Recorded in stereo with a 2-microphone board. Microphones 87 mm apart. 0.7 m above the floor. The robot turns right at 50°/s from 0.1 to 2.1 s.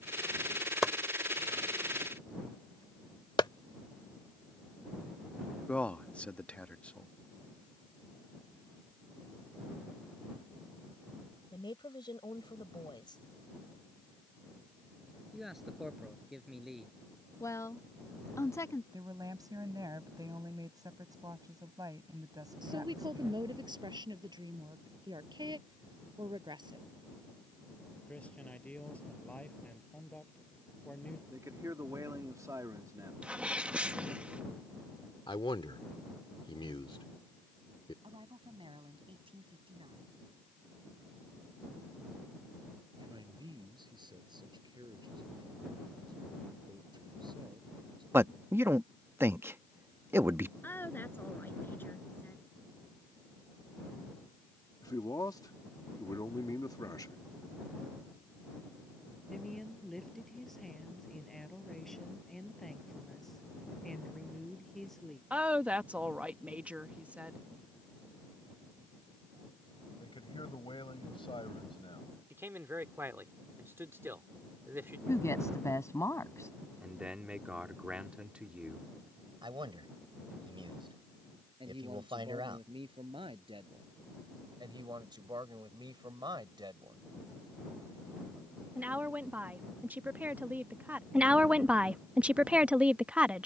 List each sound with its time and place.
0.8 s chopping: 5° right (ahead or behind); by 3.5 s 60° left (ahead or behind)
5.7 s a man speaking: 15° left (ahead or behind)
11.5 s a woman speaking: 60° left (ahead or behind)
15.3 s a man speaking: 5° right (ahead or behind)
17.4 s a woman speaking: 35° left (ahead or behind)
18.9 s a woman speaking: 45° right (ahead or behind)
22.6 s a woman speaking: 55° right (ahead or behind)
28.1 s a man speaking: 15° left (ahead or behind)
31.3 s a man speaking: 40° right (ahead or behind)
33.2 s a sneeze: 15° right (ahead or behind)
35.3 s a man speaking: 70° left (ahead or behind)
38.0 s a woman speaking: 80° right
43.0 s a man speaking: 55° right (ahead or behind)
48.1 s a man speaking: 30° right (ahead or behind)
50.6 s a woman speaking: 25° left (ahead or behind)
54.8 s a man speaking: 45° left (ahead or behind)
59.3 s a woman speaking: 5° left (ahead or behind)
65.3 s a woman speaking: 15° right (ahead or behind)
70.0 s a man speaking: 80° left
72.3 s a man speaking: 25° right (ahead or behind)
75.1 s a woman speaking: 35° left (ahead or behind)
76.8 s a man speaking: 15° right (ahead or behind)
79.4 s a man speaking: 65° right (ahead or behind)
81.6 s a man speaking: 80° right
84.6 s a man speaking: 60° right (ahead or behind)
88.8 s a woman speaking: 20° right (ahead or behind)
91.1 s a woman speaking: 15° right (ahead or behind)